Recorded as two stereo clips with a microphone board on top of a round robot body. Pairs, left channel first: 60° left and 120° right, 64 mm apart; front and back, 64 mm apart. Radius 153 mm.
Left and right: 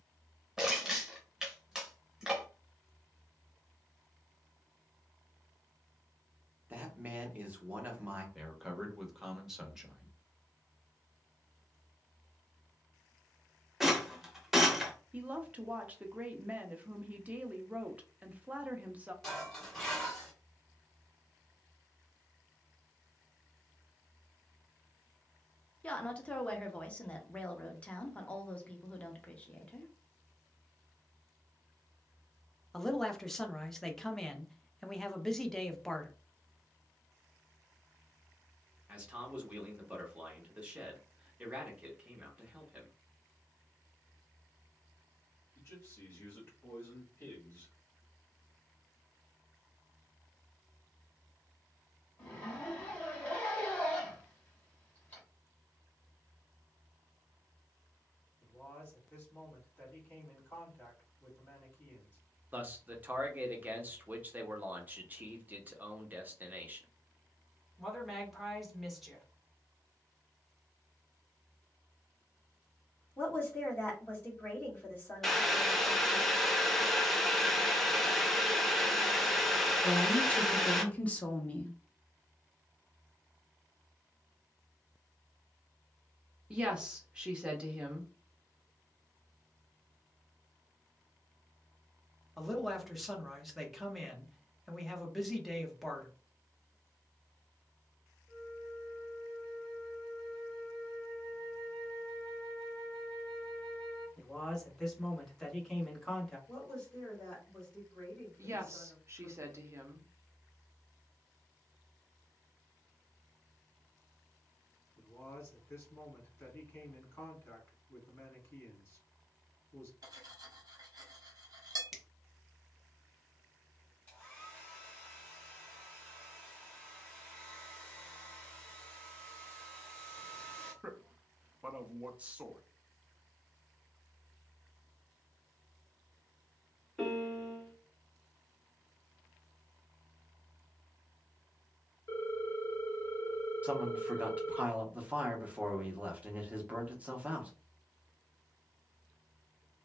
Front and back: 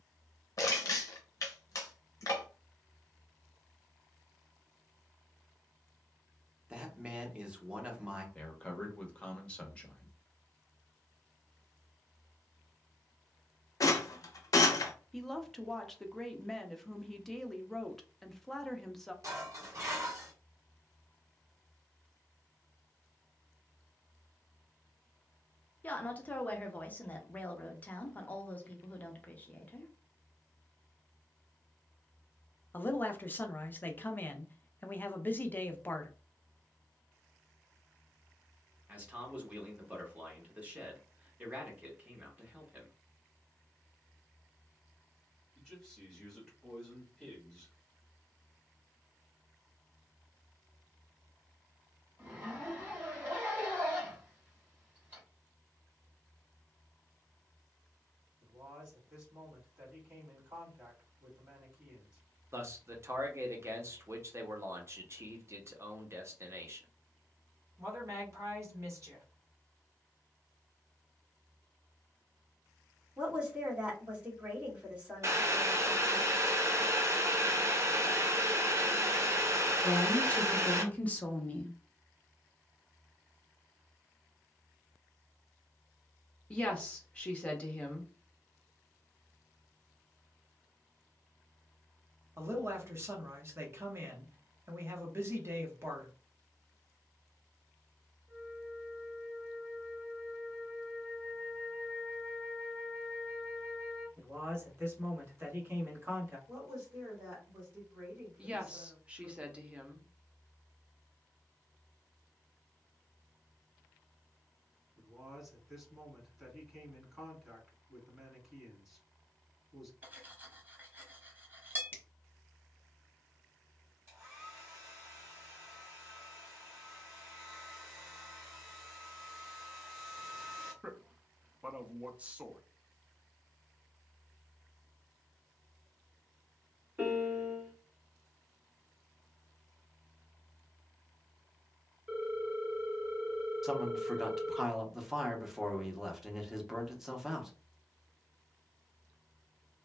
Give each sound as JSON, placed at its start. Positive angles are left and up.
{"t": 0.6, "sound": "crushing", "azimuth_deg": -35, "distance_m": 0.6}
{"t": 6.7, "sound": "a man speaking", "azimuth_deg": -125, "distance_m": 1.0}
{"t": 8.3, "sound": "a man speaking", "azimuth_deg": -45, "distance_m": 1.0}
{"t": 13.8, "sound": "a rattle", "azimuth_deg": -35, "distance_m": 0.6}
{"t": 15.1, "sound": "a woman speaking", "azimuth_deg": -80, "distance_m": 0.7}
{"t": 19.2, "sound": "dishes clattering", "azimuth_deg": 145, "distance_m": 1.7}
{"t": 25.8, "sound": "a woman speaking", "azimuth_deg": 20, "distance_m": 0.9}
{"t": 32.7, "sound": "a man speaking", "azimuth_deg": -15, "distance_m": 0.7}
{"t": 38.9, "sound": "a man speaking", "azimuth_deg": -155, "distance_m": 1.2}
{"t": 45.5, "sound": "a man speaking", "azimuth_deg": 100, "distance_m": 1.5}
{"t": 52.2, "sound": "a zipper", "azimuth_deg": 125, "distance_m": 1.9}
{"t": 58.4, "sound": "a man speaking", "azimuth_deg": 115, "distance_m": 2.0}
{"t": 62.5, "sound": "a man speaking", "azimuth_deg": -170, "distance_m": 0.9}
{"t": 67.8, "sound": "a woman speaking", "azimuth_deg": 155, "distance_m": 1.6}
{"t": 73.2, "sound": "a woman speaking", "azimuth_deg": 115, "distance_m": 2.0}
{"t": 75.2, "sound": "boiling", "azimuth_deg": 150, "distance_m": 0.8}
{"t": 79.8, "sound": "a woman speaking", "azimuth_deg": 30, "distance_m": 1.0}
{"t": 86.5, "sound": "a woman speaking", "azimuth_deg": -55, "distance_m": 0.8}
{"t": 92.4, "sound": "a man speaking", "azimuth_deg": 155, "distance_m": 1.1}
{"t": 98.3, "sound": "a flute", "azimuth_deg": 130, "distance_m": 1.6}
{"t": 104.2, "sound": "a man speaking", "azimuth_deg": 145, "distance_m": 1.6}
{"t": 106.5, "sound": "a woman speaking", "azimuth_deg": 135, "distance_m": 2.0}
{"t": 108.4, "sound": "a woman speaking", "azimuth_deg": -115, "distance_m": 0.9}
{"t": 115.0, "sound": "a man speaking", "azimuth_deg": 100, "distance_m": 1.8}
{"t": 120.0, "sound": "cutlery clinking", "azimuth_deg": -115, "distance_m": 0.9}
{"t": 121.9, "sound": "a finger snap", "azimuth_deg": -30, "distance_m": 1.1}
{"t": 124.1, "sound": "a hair dryer", "azimuth_deg": 125, "distance_m": 1.6}
{"t": 130.8, "sound": "a man speaking", "azimuth_deg": -150, "distance_m": 0.7}
{"t": 137.0, "sound": "a piano", "azimuth_deg": 135, "distance_m": 1.5}
{"t": 142.1, "sound": "a ringtone", "azimuth_deg": 110, "distance_m": 0.7}
{"t": 143.6, "sound": "a man speaking", "azimuth_deg": -105, "distance_m": 0.9}